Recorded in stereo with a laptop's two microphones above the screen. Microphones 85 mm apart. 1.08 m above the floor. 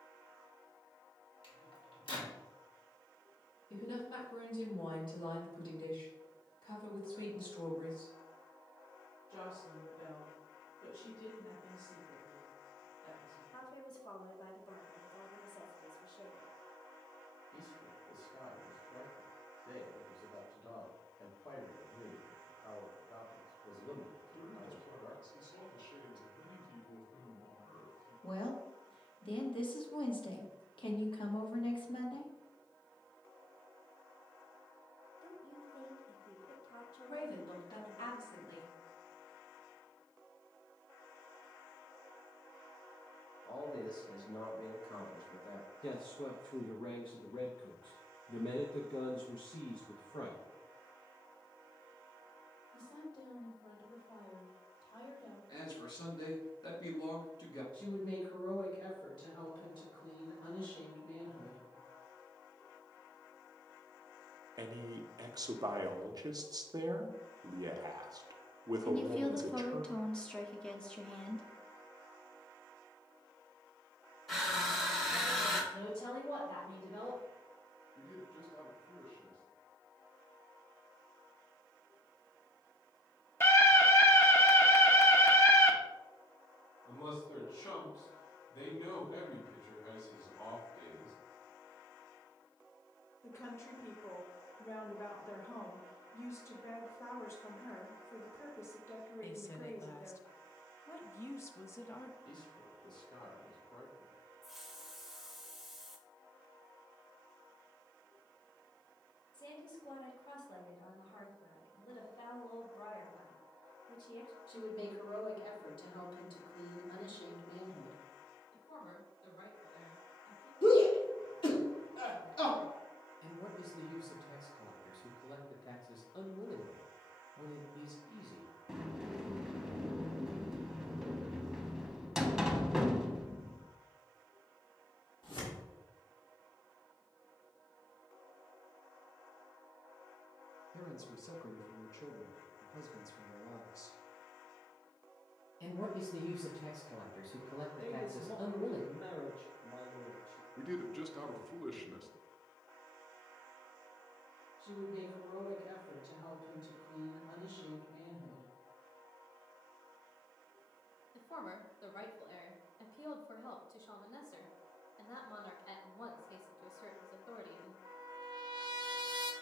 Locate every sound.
1.4 s a microwave: 85° left, 1.4 m
3.7 s a woman speaking: 70° left (ahead or behind), 2 m
9.3 s a woman speaking: 70° left (ahead or behind), 1.7 m
13.5 s a woman speaking: 55° left (ahead or behind), 1.3 m
17.5 s a man speaking: 45° left (ahead or behind), 1.0 m
24.3 s a man speaking: 70° left (ahead or behind), 1.9 m
28.2 s a woman speaking: 80° left, 0.9 m
35.2 s a woman speaking: 65° left (ahead or behind), 1.4 m
37.1 s a woman speaking: 65° left (ahead or behind), 2.5 m
43.5 s a man speaking: 60° left (ahead or behind), 1.2 m
45.8 s a man speaking: 70° left (ahead or behind), 0.5 m
52.7 s a woman speaking: 75° left (ahead or behind), 2 m
55.5 s a man speaking: 60° left (ahead or behind), 1.9 m
57.7 s a woman speaking: 65° left (ahead or behind), 1.6 m
64.6 s a man speaking: 50° right (ahead or behind), 0.5 m
68.8 s a woman speaking: 10° left (ahead or behind), 0.6 m
74.3 s crushing: centre (ahead or behind), 1.1 m
75.7 s a woman speaking: 85° left, 1.9 m
78.0 s a man speaking: 65° left (ahead or behind), 2 m
83.4 s a scream: 30° left (ahead or behind), 0.8 m
86.8 s a man speaking: 70° left (ahead or behind), 1.7 m
93.2 s a woman speaking: 35° left (ahead or behind), 1.0 m
99.2 s a woman speaking: 35° left (ahead or behind), 0.5 m
102.2 s a man speaking: 55° left (ahead or behind), 1.3 m
104.4 s a hiss: 5° right (ahead or behind), 0.7 m
109.3 s a woman speaking: 65° left (ahead or behind), 1.6 m
114.5 s a woman speaking: 75° left (ahead or behind), 1.6 m
118.5 s a woman speaking: 75° left (ahead or behind), 2.5 m
120.6 s a shout: 75° left (ahead or behind), 1.7 m
123.2 s a man speaking: 55° left (ahead or behind), 1.2 m
128.7 s a sliding door: 5° right (ahead or behind), 0.8 m
135.2 s tearing paper: 70° left (ahead or behind), 1.4 m
140.7 s a man speaking: 40° left (ahead or behind), 1.1 m
145.6 s a man speaking: 45° left (ahead or behind), 1.4 m
147.8 s a man speaking: 20° left (ahead or behind), 0.6 m
150.6 s a man speaking: centre (ahead or behind), 0.7 m
154.6 s a woman speaking: 70° left (ahead or behind), 2.5 m
161.1 s a woman speaking: 45° left (ahead or behind), 1.2 m
167.8 s a trumpet: 65° right (ahead or behind), 0.6 m